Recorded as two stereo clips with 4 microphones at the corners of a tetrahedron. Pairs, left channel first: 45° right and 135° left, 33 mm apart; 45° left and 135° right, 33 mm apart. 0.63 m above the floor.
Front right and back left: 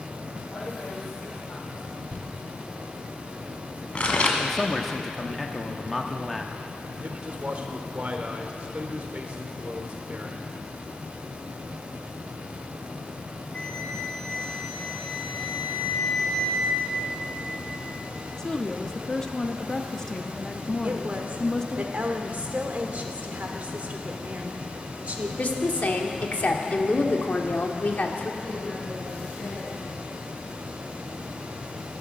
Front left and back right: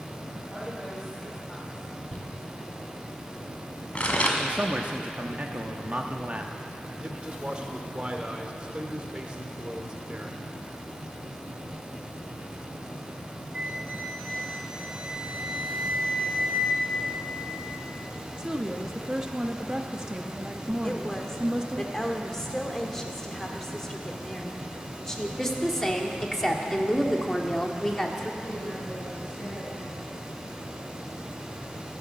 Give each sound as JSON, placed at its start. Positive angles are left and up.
{"t": 0.5, "sound": "a woman speaking", "azimuth_deg": -30, "distance_m": 4.5}
{"t": 2.1, "sound": "crumpling", "azimuth_deg": 0, "distance_m": 1.8}
{"t": 4.4, "sound": "a man speaking", "azimuth_deg": -135, "distance_m": 0.8}
{"t": 7.0, "sound": "a man speaking", "azimuth_deg": 170, "distance_m": 1.7}
{"t": 13.5, "sound": "a flute", "azimuth_deg": -90, "distance_m": 1.8}
{"t": 18.4, "sound": "a woman speaking", "azimuth_deg": -90, "distance_m": 0.8}
{"t": 20.8, "sound": "a woman speaking", "azimuth_deg": 120, "distance_m": 1.5}
{"t": 25.4, "sound": "a woman speaking", "azimuth_deg": -30, "distance_m": 1.3}
{"t": 28.4, "sound": "a woman speaking", "azimuth_deg": 5, "distance_m": 6.0}